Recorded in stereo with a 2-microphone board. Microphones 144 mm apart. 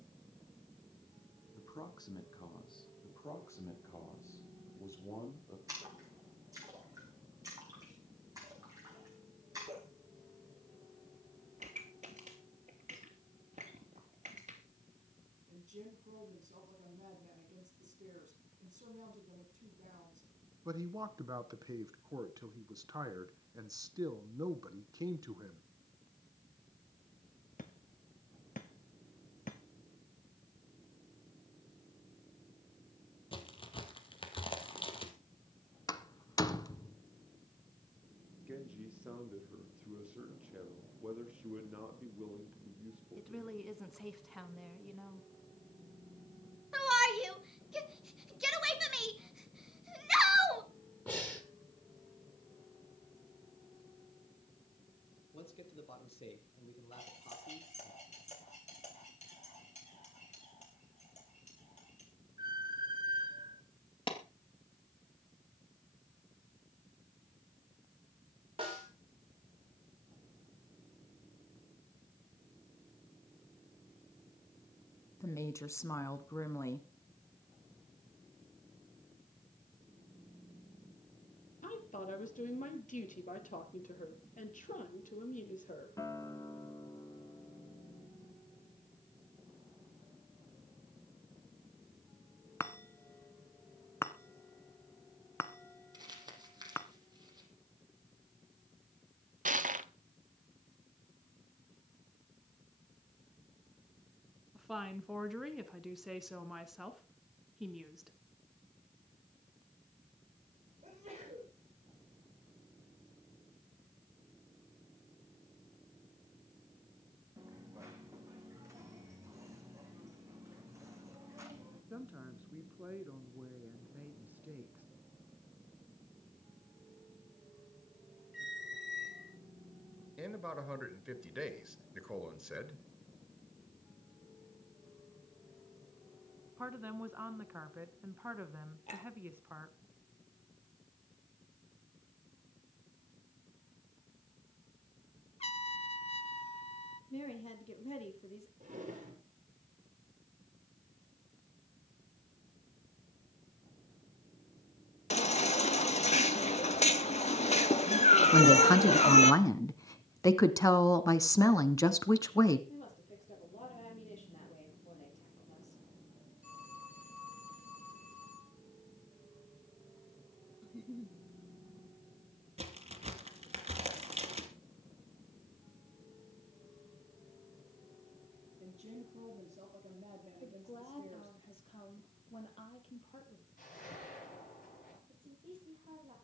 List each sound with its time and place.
1.5 s a man speaking: 25° left (ahead or behind), 1.7 m; by 2.9 s 40° left (ahead or behind), 1.6 m
3.0 s a man speaking: 20° left (ahead or behind), 4.5 m
5.7 s a splash: 25° right (ahead or behind), 7 m
11.6 s a pop: 60° right (ahead or behind), 3.5 m
15.5 s a woman speaking: 65° right (ahead or behind), 6.5 m
20.6 s a man speaking: 25° right (ahead or behind), 1.2 m
27.6 s hammering: 80° left, 1.6 m
33.3 s a crack: 40° left (ahead or behind), 2 m
35.9 s a door slam: 30° left (ahead or behind), 0.9 m
38.5 s a man speaking: 10° right (ahead or behind), 3.5 m
43.2 s a woman speaking: centre (ahead or behind), 1.0 m
46.7 s a shout: 5° right (ahead or behind), 1.9 m
51.1 s breathing: 10° left (ahead or behind), 2 m
55.3 s a man speaking: 50° left (ahead or behind), 2.5 m
56.9 s cutlery clinking: 60° left (ahead or behind), 6 m
62.4 s a squeak: 35° right (ahead or behind), 0.8 m
64.1 s a clap: 40° left (ahead or behind), 3 m
68.6 s a snare drum: 45° right (ahead or behind), 7 m
75.2 s a woman speaking: 20° left (ahead or behind), 1.2 m
81.6 s a woman speaking: 70° left (ahead or behind), 3.5 m
86.0 s a guitar: 25° left (ahead or behind), 0.9 m
92.6 s a chime: 20° left (ahead or behind), 1.3 m
95.9 s crumpling: 30° right (ahead or behind), 4 m
99.5 s crushing: 75° right (ahead or behind), 0.7 m
104.5 s a woman speaking: centre (ahead or behind), 1.3 m
110.8 s a sneeze: 50° right (ahead or behind), 9.5 m
117.4 s a dropped coin: 20° right (ahead or behind), 2.5 m
121.9 s a woman speaking: 15° right (ahead or behind), 1.1 m
128.3 s a squeak: 5° right (ahead or behind), 0.7 m
130.2 s a man speaking: 5° right (ahead or behind), 2 m
136.6 s a woman speaking: 15° right (ahead or behind), 1.3 m
138.9 s a clink: 65° left (ahead or behind), 2.5 m
145.4 s a trumpet: 50° left (ahead or behind), 0.7 m
147.1 s a woman speaking: 55° left (ahead or behind), 2.5 m
148.6 s a drawer: 65° right (ahead or behind), 3.5 m
155.1 s a baby crying: 55° left (ahead or behind), 1.0 m
158.3 s a woman speaking: 25° left (ahead or behind), 1.3 m
162.7 s a woman speaking: 60° left (ahead or behind), 5.5 m
166.4 s a phone ringing: 70° left (ahead or behind), 8.5 m
170.6 s a giggle: centre (ahead or behind), 1.2 m
172.6 s a crack: 50° right (ahead or behind), 2.5 m
178.6 s a woman speaking: 55° right (ahead or behind), 2.5 m
180.4 s a woman speaking: 45° left (ahead or behind), 4 m
183.6 s a whoosh: 85° left, 7.5 m
185.1 s a woman speaking: 40° right (ahead or behind), 9 m